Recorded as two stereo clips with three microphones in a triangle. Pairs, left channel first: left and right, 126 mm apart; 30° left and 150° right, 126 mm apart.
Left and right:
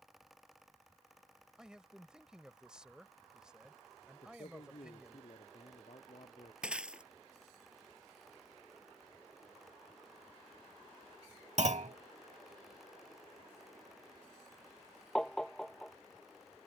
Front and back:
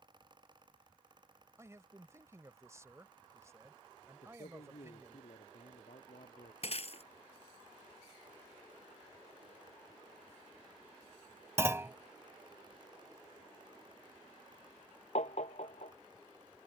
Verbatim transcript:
I have been thinking of this, sir, he said, and I am of opinion. He led a band of outlawed boys.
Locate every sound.
1.6 s a man speaking: 165° right
4.2 s a man speaking: 50° left
6.6 s breaking glass: 10° right
11.6 s a clunk: 80° right
15.2 s tapping: 5° left